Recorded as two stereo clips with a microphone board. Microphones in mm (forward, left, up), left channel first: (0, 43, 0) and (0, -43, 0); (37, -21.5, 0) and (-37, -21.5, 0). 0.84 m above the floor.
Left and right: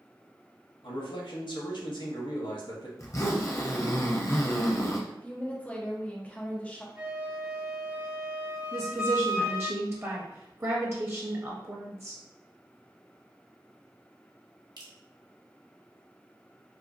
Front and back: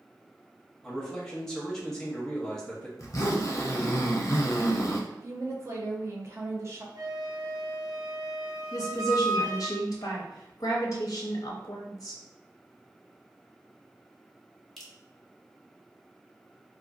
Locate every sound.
0.8 s a man speaking: 80° left, 0.8 m
3.0 s a zipper: 45° left, 0.5 m
5.1 s a woman speaking: 155° left, 0.6 m
7.0 s a flute: 165° right, 0.5 m
8.7 s a woman speaking: 35° right, 0.6 m
14.8 s dripping: 85° right, 0.7 m